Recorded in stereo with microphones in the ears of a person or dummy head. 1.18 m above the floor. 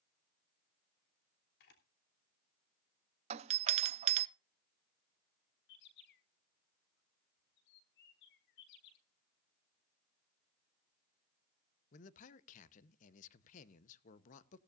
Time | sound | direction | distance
1.6 | a camera shutter | 60° left (ahead or behind) | 3 m
3.3 | a doorbell | 35° right (ahead or behind) | 0.7 m
5.7 | a bird | 60° left (ahead or behind) | 1.3 m
11.9 | a man speaking | 45° left (ahead or behind) | 0.8 m